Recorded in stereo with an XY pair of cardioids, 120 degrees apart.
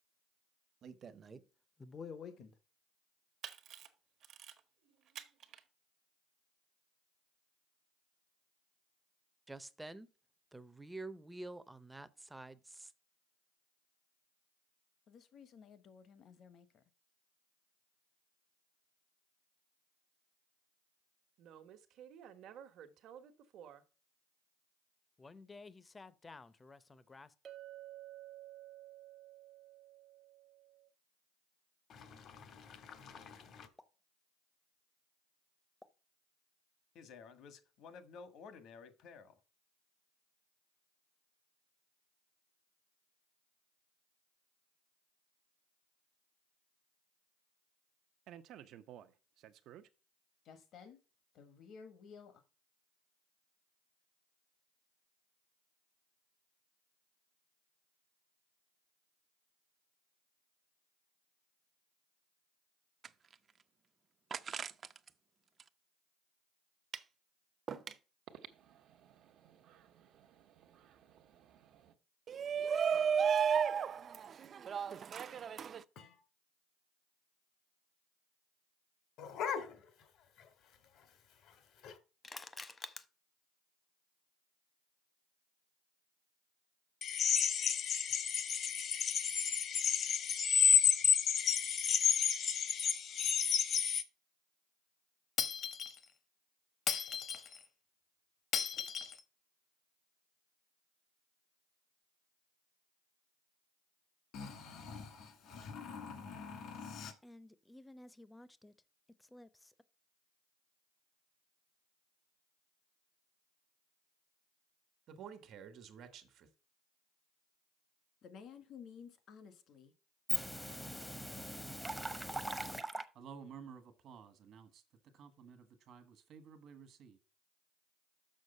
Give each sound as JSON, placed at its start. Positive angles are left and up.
{"t": 0.8, "sound": "a man speaking", "azimuth_deg": -55, "distance_m": 1.1}
{"t": 3.4, "sound": "a camera shutter", "azimuth_deg": -60, "distance_m": 1.1}
{"t": 9.5, "sound": "a woman speaking", "azimuth_deg": -10, "distance_m": 0.6}
{"t": 15.1, "sound": "a woman speaking", "azimuth_deg": 55, "distance_m": 1.0}
{"t": 21.4, "sound": "a woman speaking", "azimuth_deg": -70, "distance_m": 1.2}
{"t": 25.2, "sound": "a man speaking", "azimuth_deg": 20, "distance_m": 0.6}
{"t": 27.4, "sound": "a clink", "azimuth_deg": -45, "distance_m": 1.0}
{"t": 31.9, "sound": "boiling", "azimuth_deg": 60, "distance_m": 1.2}
{"t": 33.8, "sound": "a pop", "azimuth_deg": 10, "distance_m": 0.7}
{"t": 37.0, "sound": "a man speaking", "azimuth_deg": 65, "distance_m": 1.4}
{"t": 48.3, "sound": "a man speaking", "azimuth_deg": -65, "distance_m": 0.7}
{"t": 50.5, "sound": "a woman speaking", "azimuth_deg": 65, "distance_m": 1.2}
{"t": 63.0, "sound": "crushing", "azimuth_deg": -35, "distance_m": 0.5}
{"t": 66.9, "sound": "tapping", "azimuth_deg": -40, "distance_m": 0.7}
{"t": 68.3, "sound": "breathing", "azimuth_deg": -65, "distance_m": 0.9}
{"t": 72.3, "sound": "a shout", "azimuth_deg": -45, "distance_m": 0.5}
{"t": 76.0, "sound": "a thud", "azimuth_deg": 65, "distance_m": 1.7}
{"t": 79.2, "sound": "a dog barking", "azimuth_deg": 70, "distance_m": 1.5}
{"t": 82.2, "sound": "crushing", "azimuth_deg": 20, "distance_m": 0.8}
{"t": 87.0, "sound": "a drill", "azimuth_deg": 55, "distance_m": 1.0}
{"t": 95.4, "sound": "breaking glass", "azimuth_deg": 50, "distance_m": 0.9}
{"t": 104.3, "sound": "snoring", "azimuth_deg": 65, "distance_m": 1.6}
{"t": 107.2, "sound": "a woman speaking", "azimuth_deg": 10, "distance_m": 0.6}
{"t": 115.1, "sound": "a man speaking", "azimuth_deg": -60, "distance_m": 1.4}
{"t": 118.2, "sound": "a woman speaking", "azimuth_deg": 65, "distance_m": 1.6}
{"t": 120.3, "sound": "a hiss", "azimuth_deg": 5, "distance_m": 0.7}
{"t": 121.8, "sound": "dripping", "azimuth_deg": -15, "distance_m": 0.8}
{"t": 123.2, "sound": "a man speaking", "azimuth_deg": -65, "distance_m": 1.6}